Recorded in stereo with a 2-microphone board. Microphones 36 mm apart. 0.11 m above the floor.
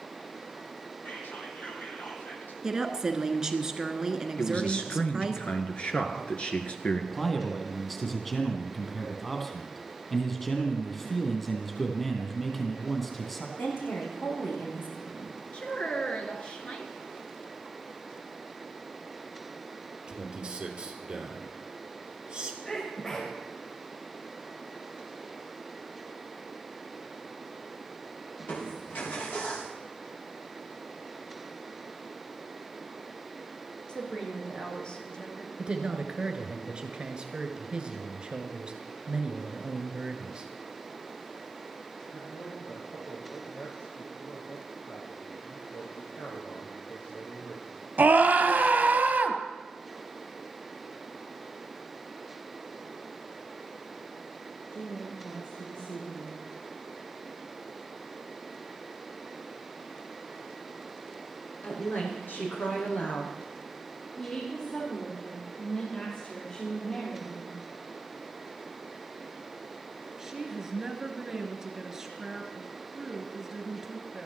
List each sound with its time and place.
1.0 s whispering: 60° left (ahead or behind), 3.5 m
2.6 s a woman speaking: 15° right (ahead or behind), 1.2 m
4.4 s a man speaking: 35° left (ahead or behind), 1.9 m
7.1 s a man speaking: 5° left (ahead or behind), 3 m
13.6 s a woman speaking: 70° left (ahead or behind), 8.5 m
15.5 s a woman speaking: 35° left (ahead or behind), 1.9 m
20.1 s a man speaking: 25° right (ahead or behind), 3 m
22.6 s a sneeze: 25° left (ahead or behind), 6 m
28.4 s crushing: 50° left (ahead or behind), 5.5 m
33.9 s a woman speaking: 30° left (ahead or behind), 4.5 m
35.6 s a man speaking: 25° right (ahead or behind), 1.7 m
42.1 s a man speaking: 70° left (ahead or behind), 3.5 m
48.0 s a scream: 50° right (ahead or behind), 1.7 m
54.7 s a woman speaking: 65° left (ahead or behind), 3 m
61.6 s a woman speaking: 75° left (ahead or behind), 5.5 m
64.2 s a woman speaking: 30° left (ahead or behind), 5 m
70.2 s a woman speaking: 15° right (ahead or behind), 2 m